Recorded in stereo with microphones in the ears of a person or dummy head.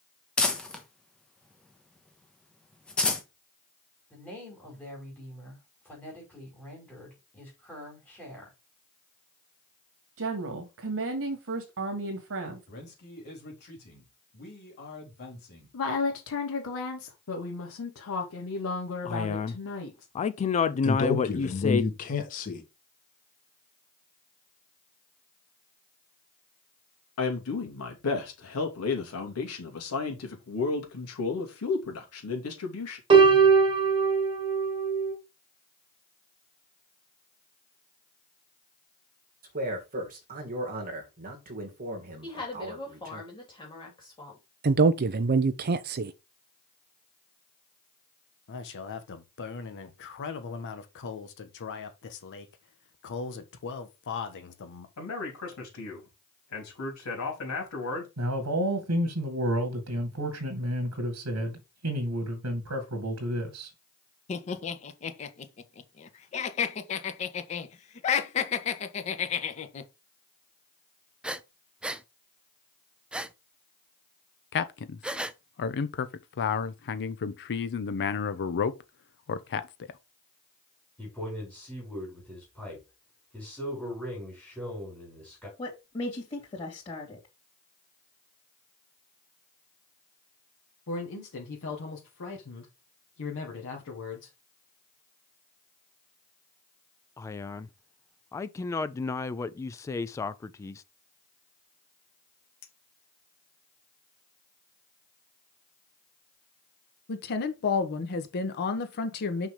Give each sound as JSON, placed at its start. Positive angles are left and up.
{"t": 0.4, "sound": "crumpling", "side_deg": 5, "distance_m": 1.1}
{"t": 4.1, "sound": "a woman speaking", "side_deg": 10, "distance_m": 4.5}
{"t": 10.2, "sound": "a woman speaking", "side_deg": -70, "distance_m": 1.9}
{"t": 12.7, "sound": "a man speaking", "side_deg": 50, "distance_m": 4.0}
{"t": 15.7, "sound": "a woman speaking", "side_deg": 70, "distance_m": 2.5}
{"t": 17.3, "sound": "a woman speaking", "side_deg": 80, "distance_m": 2.5}
{"t": 19.1, "sound": "a man speaking", "side_deg": 35, "distance_m": 0.6}
{"t": 20.8, "sound": "a man speaking", "side_deg": 45, "distance_m": 2.0}
{"t": 27.2, "sound": "a man speaking", "side_deg": 80, "distance_m": 2.5}
{"t": 33.1, "sound": "a piano", "side_deg": -25, "distance_m": 2.0}
{"t": 39.4, "sound": "a man speaking", "side_deg": -40, "distance_m": 2.5}
{"t": 42.2, "sound": "a woman speaking", "side_deg": 20, "distance_m": 4.0}
{"t": 44.6, "sound": "a man speaking", "side_deg": -50, "distance_m": 0.7}
{"t": 48.5, "sound": "a man speaking", "side_deg": 60, "distance_m": 1.4}
{"t": 55.0, "sound": "a man speaking", "side_deg": 85, "distance_m": 4.0}
{"t": 58.2, "sound": "a man speaking", "side_deg": -85, "distance_m": 2.5}
{"t": 64.3, "sound": "laughter", "side_deg": 35, "distance_m": 1.4}
{"t": 71.2, "sound": "breathing", "side_deg": -5, "distance_m": 0.5}
{"t": 74.5, "sound": "a man speaking", "side_deg": 60, "distance_m": 1.0}
{"t": 81.0, "sound": "a man speaking", "side_deg": 5, "distance_m": 4.5}
{"t": 85.6, "sound": "a woman speaking", "side_deg": 25, "distance_m": 2.5}
{"t": 90.9, "sound": "a man speaking", "side_deg": 70, "distance_m": 1.9}
{"t": 97.2, "sound": "a man speaking", "side_deg": 15, "distance_m": 0.6}
{"t": 102.6, "sound": "a clink", "side_deg": 65, "distance_m": 1.8}
{"t": 107.1, "sound": "a woman speaking", "side_deg": 55, "distance_m": 1.5}